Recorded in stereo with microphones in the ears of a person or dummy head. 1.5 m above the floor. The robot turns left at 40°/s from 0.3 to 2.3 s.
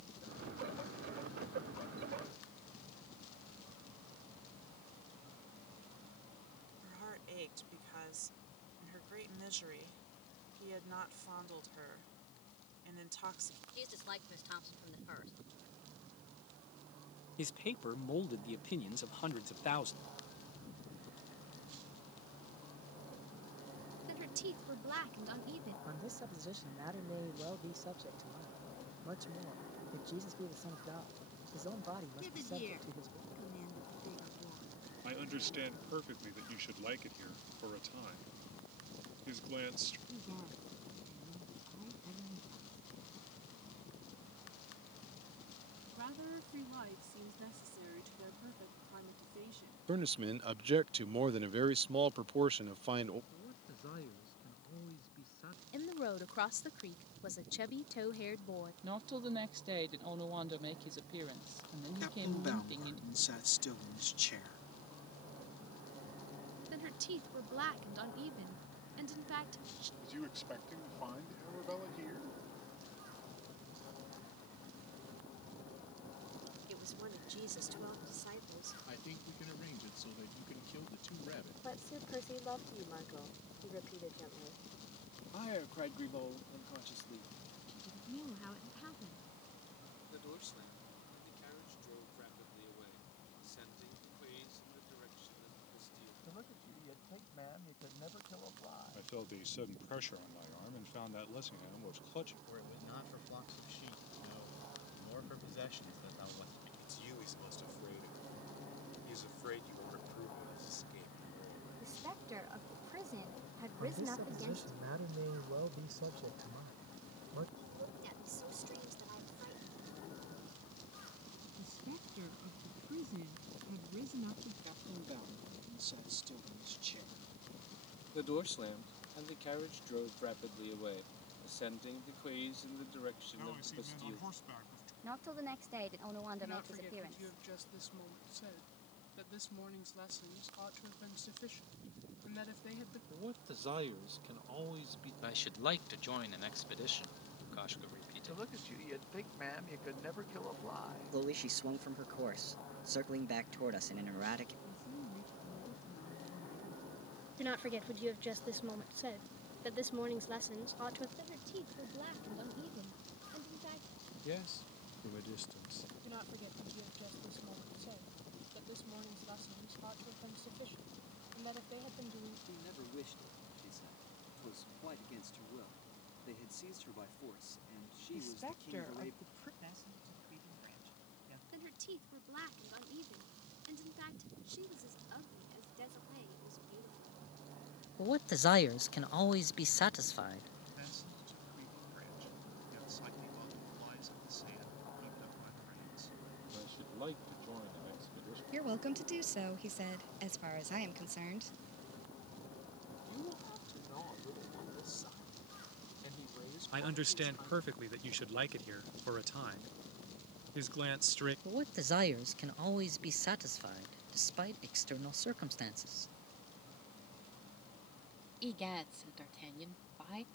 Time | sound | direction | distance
6.8 | a woman speaking | 65° right (ahead or behind) | ?
13.8 | a woman speaking | 70° left (ahead or behind) | ?
17.4 | a man speaking | 35° left (ahead or behind) | ?
24.1 | a woman speaking | 85° right | ?
25.9 | a man speaking | 20° right (ahead or behind) | ?
32.2 | a woman speaking | 40° left (ahead or behind) | ?
35.0 | a man speaking | 50° right (ahead or behind) | ?
40.1 | a woman speaking | 15° right (ahead or behind) | ?
45.9 | a woman speaking | 75° right (ahead or behind) | ?
49.9 | a man speaking | 35° right (ahead or behind) | ?
53.3 | a man speaking | 45° left (ahead or behind) | ?
55.7 | a woman speaking | 50° left (ahead or behind) | ?
58.8 | a woman speaking | 25° right (ahead or behind) | ?
62.0 | a man speaking | 65° left (ahead or behind) | ?
66.7 | a woman speaking | 70° right (ahead or behind) | ?
70.0 | a man speaking | centre (ahead or behind) | ?
76.7 | a woman speaking | 85° right | ?
78.9 | a man speaking | 70° left (ahead or behind) | ?
81.6 | a woman speaking | 10° left (ahead or behind) | ?
85.3 | a man speaking | 35° left (ahead or behind) | ?
87.7 | a woman speaking | centre (ahead or behind) | ?
90.1 | a man speaking | 80° left | ?
96.2 | a man speaking | 25° left (ahead or behind) | ?
98.9 | a man speaking | 40° left (ahead or behind) | ?
102.5 | a man speaking | 90° left | ?
106.8 | a man speaking | 65° left (ahead or behind) | ?
111.8 | a woman speaking | 20° right (ahead or behind) | ?
113.8 | a man speaking | 85° right | ?
117.6 | a woman speaking | 65° right (ahead or behind) | ?
121.6 | a woman speaking | 60° right (ahead or behind) | ?
124.6 | a man speaking | 30° right (ahead or behind) | ?
128.1 | a man speaking | 30° left (ahead or behind) | ?
133.3 | a man speaking | 70° left (ahead or behind) | ?
135.0 | a woman speaking | 15° right (ahead or behind) | ?
136.4 | a woman speaking | 60° left (ahead or behind) | ?
143.1 | a man speaking | 35° right (ahead or behind) | ?
145.2 | a man speaking | 60° left (ahead or behind) | ?
148.3 | a man speaking | centre (ahead or behind) | ?
151.1 | a man speaking | 55° right (ahead or behind) | ?
154.6 | a woman speaking | 30° left (ahead or behind) | ?
157.4 | a woman speaking | 10° right (ahead or behind) | ?
161.2 | a woman speaking | 40° right (ahead or behind) | ?
164.2 | a man speaking | 55° left (ahead or behind) | ?
166.0 | a woman speaking | 30° right (ahead or behind) | ?
172.5 | a man speaking | 50° left (ahead or behind) | ?
178.1 | a woman speaking | 15° left (ahead or behind) | ?
179.6 | a man speaking | 45° right (ahead or behind) | ?
181.5 | a woman speaking | 85° right | ?
188.0 | a man speaking | 45° left (ahead or behind) | ?
190.8 | a man speaking | 75° right (ahead or behind) | ?
196.5 | a man speaking | 20° right (ahead or behind) | ?
198.5 | a woman speaking | 40° right (ahead or behind) | ?
203.1 | a woman speaking | 20° left (ahead or behind) | ?
206.7 | a man speaking | 70° right (ahead or behind) | ?
211.4 | a man speaking | 50° right (ahead or behind) | ?
218.4 | a woman speaking | centre (ahead or behind) | ?